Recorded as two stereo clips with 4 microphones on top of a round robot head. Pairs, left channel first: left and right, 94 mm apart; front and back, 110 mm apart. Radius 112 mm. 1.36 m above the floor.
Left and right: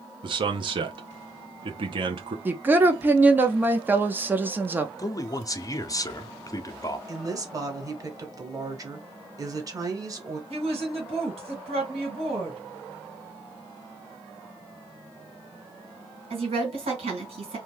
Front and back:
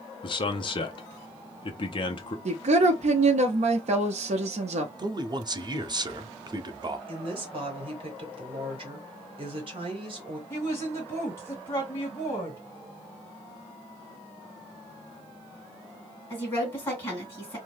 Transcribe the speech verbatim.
The sun set. It began to... The good opinion of my fellow citizens of... Only once a year, sir, pleaded Bob. In this bottle, he picked up the larger, is a Chinese or... He was in the boat that brought me aboard. As he rode beside Kenneth, he said...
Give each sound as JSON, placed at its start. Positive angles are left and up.
{"t": 0.2, "sound": "a man speaking", "azimuth_deg": -50, "distance_m": 0.5}
{"t": 2.5, "sound": "a woman speaking", "azimuth_deg": -160, "distance_m": 0.6}
{"t": 5.0, "sound": "a man speaking", "azimuth_deg": 135, "distance_m": 0.7}
{"t": 7.1, "sound": "a woman speaking", "azimuth_deg": -140, "distance_m": 1.3}
{"t": 10.5, "sound": "a woman speaking", "azimuth_deg": -70, "distance_m": 1.7}
{"t": 16.3, "sound": "a woman speaking", "azimuth_deg": -70, "distance_m": 1.8}